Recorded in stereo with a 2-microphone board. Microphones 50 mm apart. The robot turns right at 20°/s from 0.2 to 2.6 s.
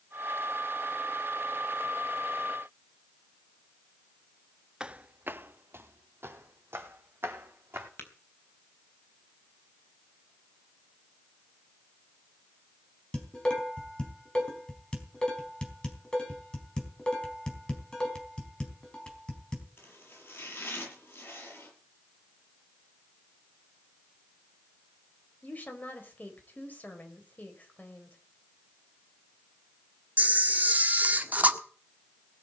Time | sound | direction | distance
4.8 | footsteps | 15° right (ahead or behind) | 0.7 m
8.0 | tapping | 50° left (ahead or behind) | 4 m
13.1 | dishes clattering | 20° left (ahead or behind) | 4 m
19.8 | chopping | 55° left (ahead or behind) | 8 m
25.4 | a woman speaking | 35° left (ahead or behind) | 4 m
30.2 | a camera shutter | 35° right (ahead or behind) | 1.5 m